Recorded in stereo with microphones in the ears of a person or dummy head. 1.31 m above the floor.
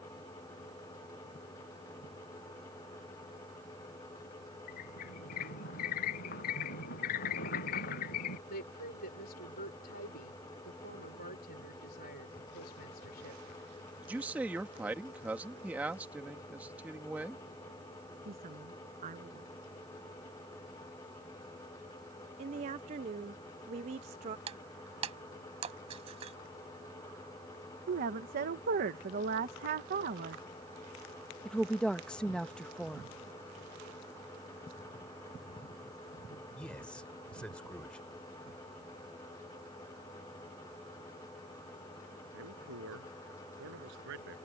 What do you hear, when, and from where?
4.7 s a squeak: 50° left (ahead or behind)
8.5 s a woman speaking: 60° left (ahead or behind)
14.0 s a man speaking: 10° right (ahead or behind)
18.2 s a woman speaking: 40° right (ahead or behind)
22.4 s a woman speaking: 30° right (ahead or behind)
24.5 s breaking glass: 35° right (ahead or behind)
27.9 s a woman speaking: 45° right (ahead or behind)
31.4 s a woman speaking: 5° left (ahead or behind)
36.6 s a man speaking: 5° left (ahead or behind)
42.3 s a man speaking: 65° right (ahead or behind)